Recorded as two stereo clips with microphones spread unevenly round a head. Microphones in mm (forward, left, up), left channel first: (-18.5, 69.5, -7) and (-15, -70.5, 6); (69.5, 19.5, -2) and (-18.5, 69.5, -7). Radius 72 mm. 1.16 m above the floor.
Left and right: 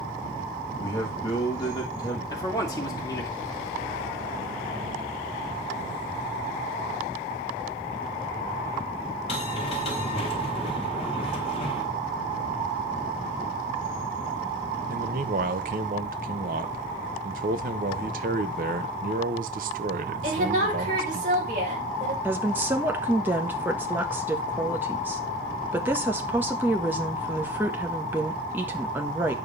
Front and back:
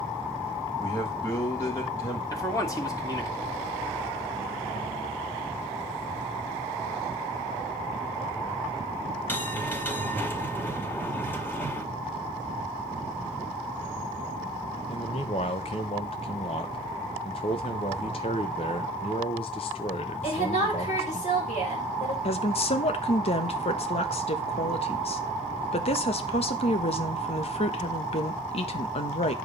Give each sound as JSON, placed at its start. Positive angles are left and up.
{"t": 0.8, "sound": "a man speaking", "azimuth_deg": 30, "distance_m": 2.0}
{"t": 2.3, "sound": "a man speaking", "azimuth_deg": 25, "distance_m": 2.5}
{"t": 9.3, "sound": "a bell", "azimuth_deg": 40, "distance_m": 2.0}
{"t": 14.9, "sound": "a man speaking", "azimuth_deg": -65, "distance_m": 1.0}
{"t": 20.2, "sound": "a woman speaking", "azimuth_deg": -45, "distance_m": 5.0}
{"t": 22.2, "sound": "a woman speaking", "azimuth_deg": -10, "distance_m": 1.2}